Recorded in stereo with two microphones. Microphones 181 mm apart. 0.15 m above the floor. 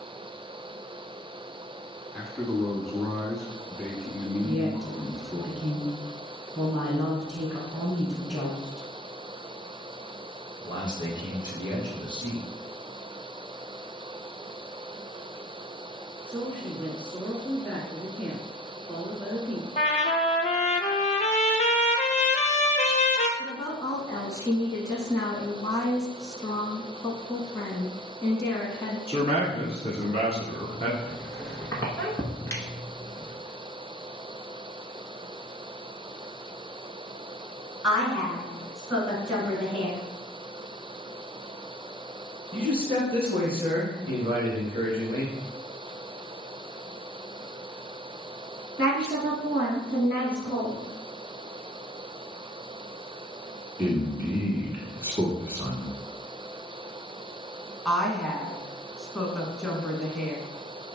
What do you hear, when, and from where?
2.1 s a man speaking: centre (ahead or behind), 1.4 m
4.4 s a woman speaking: 5° right (ahead or behind), 1.7 m
10.6 s a man speaking: 25° left (ahead or behind), 1.5 m
16.3 s a woman speaking: 5° left (ahead or behind), 1.3 m
19.8 s a trumpet: 40° left (ahead or behind), 0.7 m
23.4 s a woman speaking: 20° left (ahead or behind), 1.0 m
29.1 s a man speaking: 30° left (ahead or behind), 2.0 m
31.0 s a squeak: 15° left (ahead or behind), 0.9 m
37.8 s a woman speaking: 5° right (ahead or behind), 1.6 m
42.5 s a man speaking: 30° right (ahead or behind), 1.3 m
48.8 s a woman speaking: 30° left (ahead or behind), 1.4 m
53.8 s a man speaking: 10° right (ahead or behind), 1.1 m
57.9 s a woman speaking: centre (ahead or behind), 1.1 m